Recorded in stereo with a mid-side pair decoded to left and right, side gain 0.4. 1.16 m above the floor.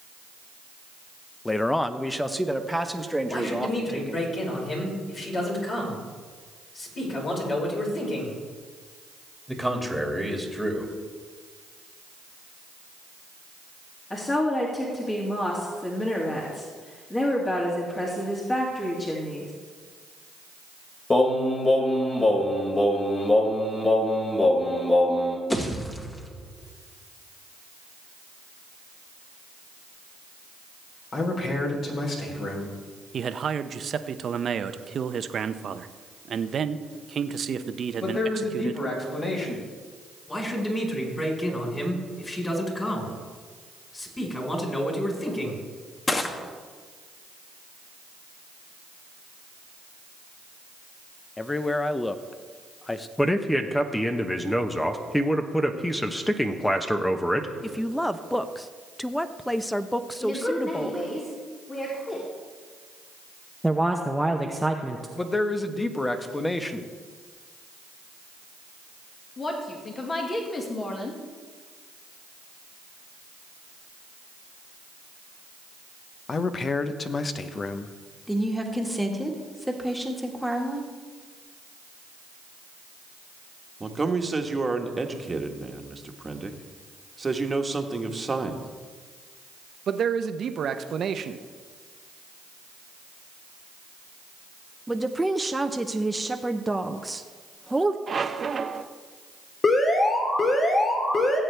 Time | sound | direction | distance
1.4 | a man speaking | 20° left | 0.6 m
3.3 | a man speaking | 55° left | 5 m
9.5 | a man speaking | 5° left | 2.5 m
14.1 | a woman speaking | 30° left | 2.5 m
21.1 | singing | 35° left | 2.5 m
25.5 | a pop | 20° left | 1.8 m
31.1 | a man speaking | 55° left | 3.5 m
33.1 | a man speaking | 55° right | 0.7 m
38.0 | a man speaking | 55° left | 5 m
40.3 | a man speaking | 25° left | 4.5 m
46.1 | crushing | 35° left | 1.3 m
51.4 | a man speaking | 20° left | 0.7 m
53.2 | a man speaking | 10° left | 0.9 m
57.6 | a woman speaking | 10° left | 0.8 m
60.2 | a woman speaking | 40° left | 3.5 m
63.6 | a man speaking | 5° right | 0.9 m
65.2 | a man speaking | 20° left | 1.2 m
69.4 | a woman speaking | 40° left | 1.9 m
76.3 | a man speaking | 40° left | 0.9 m
78.3 | a woman speaking | straight ahead | 1.8 m
83.8 | a man speaking | 25° right | 1.4 m
89.9 | a man speaking | 60° right | 0.8 m
94.9 | a woman speaking | 10° right | 0.7 m
98.1 | a squeak | 40° right | 0.7 m
99.6 | an alarm | 45° left | 2.5 m